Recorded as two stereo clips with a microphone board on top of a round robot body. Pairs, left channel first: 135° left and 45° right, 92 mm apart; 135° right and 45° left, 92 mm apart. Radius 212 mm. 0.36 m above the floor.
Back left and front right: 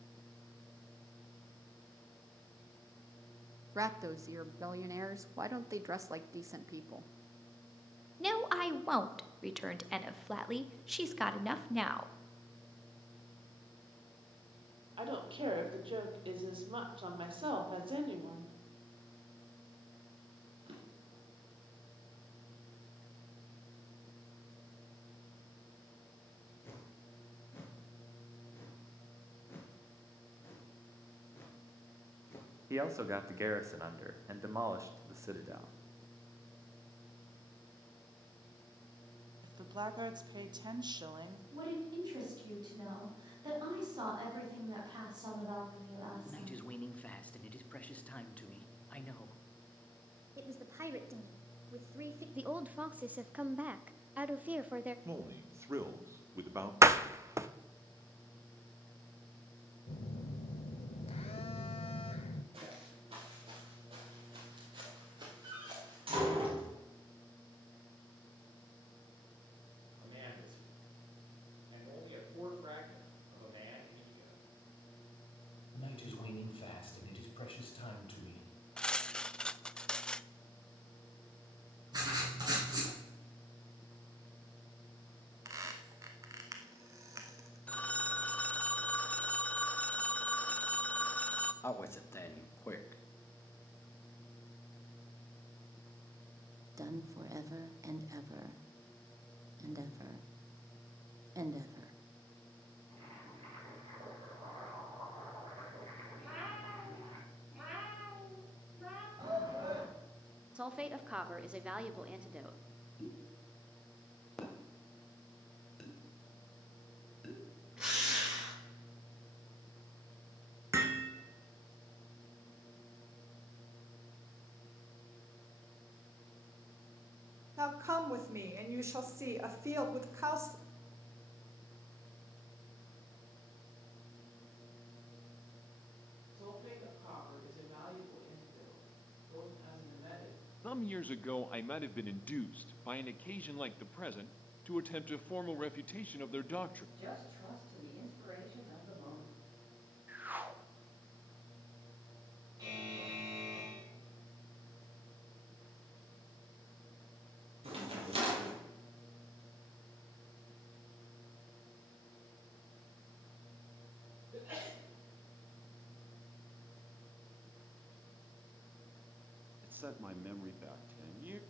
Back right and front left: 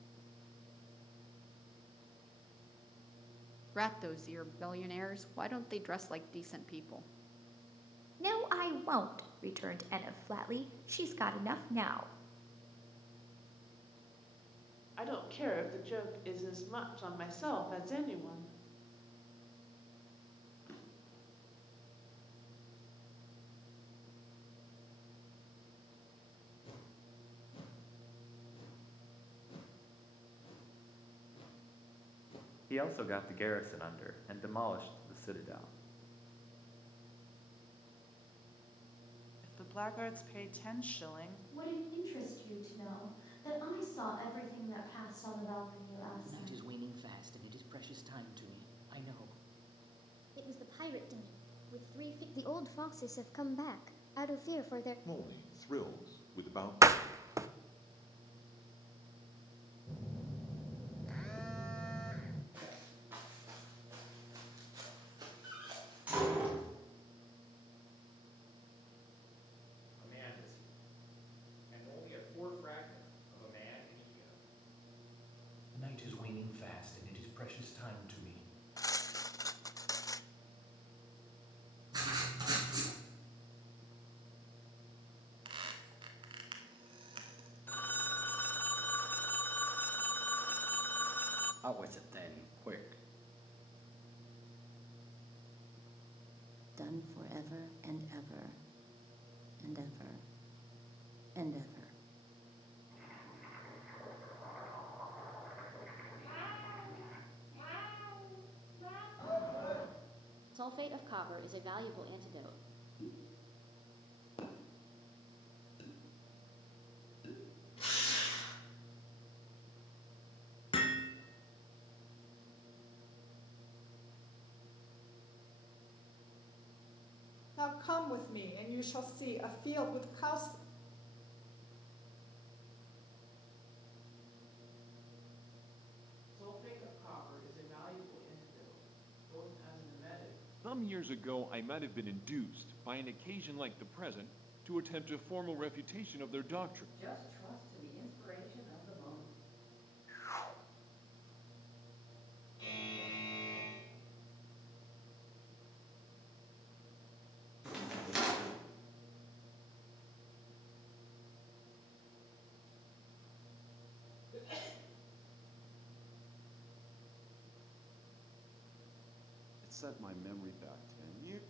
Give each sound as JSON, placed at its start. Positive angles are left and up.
{"t": 3.8, "sound": "a woman speaking", "azimuth_deg": -55, "distance_m": 0.9}
{"t": 8.2, "sound": "a woman speaking", "azimuth_deg": 40, "distance_m": 1.3}
{"t": 15.0, "sound": "a woman speaking", "azimuth_deg": -55, "distance_m": 2.5}
{"t": 20.7, "sound": "a drawer", "azimuth_deg": -70, "distance_m": 3.0}
{"t": 26.6, "sound": "a whoosh", "azimuth_deg": -160, "distance_m": 1.9}
{"t": 32.7, "sound": "a man speaking", "azimuth_deg": -80, "distance_m": 1.4}
{"t": 39.4, "sound": "a woman speaking", "azimuth_deg": -65, "distance_m": 1.2}
{"t": 41.5, "sound": "a woman speaking", "azimuth_deg": -85, "distance_m": 4.5}
{"t": 46.2, "sound": "a man speaking", "azimuth_deg": 65, "distance_m": 1.4}
{"t": 50.4, "sound": "a woman speaking", "azimuth_deg": 10, "distance_m": 1.5}
{"t": 52.4, "sound": "a woman speaking", "azimuth_deg": -110, "distance_m": 1.0}
{"t": 55.0, "sound": "a man speaking", "azimuth_deg": -100, "distance_m": 1.5}
{"t": 56.8, "sound": "a door slam", "azimuth_deg": 0, "distance_m": 0.8}
{"t": 59.9, "sound": "a phone buzzing", "azimuth_deg": 140, "distance_m": 0.6}
{"t": 62.5, "sound": "footsteps", "azimuth_deg": -30, "distance_m": 3.5}
{"t": 65.4, "sound": "a door slam", "azimuth_deg": -30, "distance_m": 4.5}
{"t": 70.0, "sound": "a man speaking", "azimuth_deg": -75, "distance_m": 4.5}
{"t": 75.7, "sound": "a man speaking", "azimuth_deg": 155, "distance_m": 2.5}
{"t": 78.8, "sound": "cutlery clinking", "azimuth_deg": -150, "distance_m": 0.6}
{"t": 81.9, "sound": "writing", "azimuth_deg": 0, "distance_m": 3.5}
{"t": 85.5, "sound": "a squeak", "azimuth_deg": 15, "distance_m": 0.6}
{"t": 87.7, "sound": "a phone ringing", "azimuth_deg": -170, "distance_m": 0.9}
{"t": 91.6, "sound": "a man speaking", "azimuth_deg": 90, "distance_m": 1.7}
{"t": 96.8, "sound": "a woman speaking", "azimuth_deg": -5, "distance_m": 1.2}
{"t": 102.9, "sound": "boiling", "azimuth_deg": -45, "distance_m": 8.0}
{"t": 106.2, "sound": "a cat meowing", "azimuth_deg": -130, "distance_m": 5.5}
{"t": 109.2, "sound": "a shout", "azimuth_deg": -90, "distance_m": 4.0}
{"t": 110.5, "sound": "a woman speaking", "azimuth_deg": 30, "distance_m": 1.4}
{"t": 113.0, "sound": "a pop", "azimuth_deg": -140, "distance_m": 2.0}
{"t": 117.8, "sound": "a drill", "azimuth_deg": -125, "distance_m": 6.0}
{"t": 120.7, "sound": "hammering", "azimuth_deg": -105, "distance_m": 2.0}
{"t": 127.6, "sound": "a woman speaking", "azimuth_deg": -100, "distance_m": 1.7}
{"t": 136.3, "sound": "a woman speaking", "azimuth_deg": -30, "distance_m": 5.0}
{"t": 140.6, "sound": "a man speaking", "azimuth_deg": 85, "distance_m": 0.8}
{"t": 147.0, "sound": "a man speaking", "azimuth_deg": -75, "distance_m": 6.5}
{"t": 150.1, "sound": "a whoosh", "azimuth_deg": -105, "distance_m": 1.3}
{"t": 152.6, "sound": "a buzzer", "azimuth_deg": -90, "distance_m": 6.0}
{"t": 157.6, "sound": "a crack", "azimuth_deg": -40, "distance_m": 5.0}
{"t": 164.3, "sound": "a sneeze", "azimuth_deg": -110, "distance_m": 8.0}
{"t": 169.6, "sound": "a man speaking", "azimuth_deg": 10, "distance_m": 1.1}